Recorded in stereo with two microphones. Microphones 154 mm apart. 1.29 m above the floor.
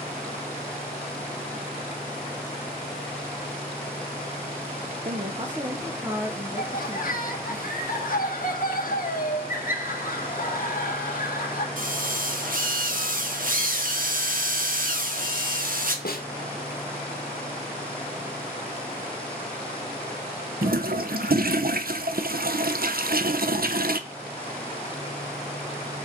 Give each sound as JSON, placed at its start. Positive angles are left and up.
{"t": 5.0, "sound": "a woman speaking", "side_deg": -40, "distance_m": 0.9}
{"t": 6.5, "sound": "laughter", "side_deg": 55, "distance_m": 1.8}
{"t": 11.8, "sound": "a drill", "side_deg": -60, "distance_m": 1.4}
{"t": 16.1, "sound": "a snare drum", "side_deg": 70, "distance_m": 1.4}
{"t": 20.6, "sound": "a toilet flushing", "side_deg": -65, "distance_m": 0.7}